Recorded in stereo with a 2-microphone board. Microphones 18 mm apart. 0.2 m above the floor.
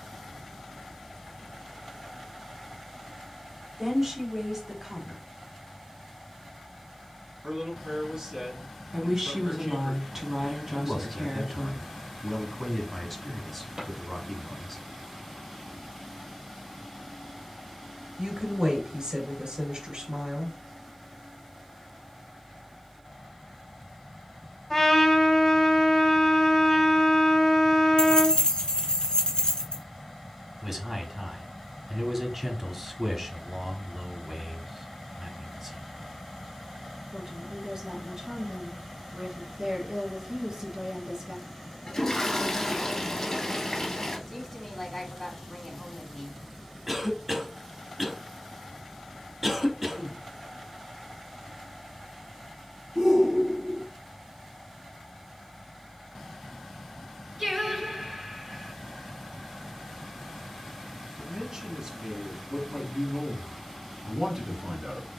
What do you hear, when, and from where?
3.8 s a woman speaking: 30° right (ahead or behind), 1.5 m
7.4 s a man speaking: 35° right (ahead or behind), 2 m
8.9 s a woman speaking: 25° right (ahead or behind), 1.7 m
10.8 s a man speaking: 10° left (ahead or behind), 1.2 m
13.8 s a drawer: 40° right (ahead or behind), 2.5 m
18.2 s a woman speaking: 65° right (ahead or behind), 2 m
24.7 s a trumpet: 15° left (ahead or behind), 1.1 m
28.0 s keys jangling: 60° left (ahead or behind), 1.4 m
30.6 s a man speaking: 20° right (ahead or behind), 1.2 m
37.1 s a woman speaking: 40° right (ahead or behind), 2 m
41.9 s a toilet flushing: 25° left (ahead or behind), 1.8 m
44.3 s a woman speaking: 10° left (ahead or behind), 1.4 m
46.9 s a cough: 10° right (ahead or behind), 1.0 m
53.0 s a shout: 30° right (ahead or behind), 2.5 m
57.4 s singing: 30° right (ahead or behind), 3 m
61.2 s a man speaking: 40° right (ahead or behind), 1.8 m
62.5 s a man speaking: centre (ahead or behind), 2.0 m
64.0 s a man speaking: 30° right (ahead or behind), 1.5 m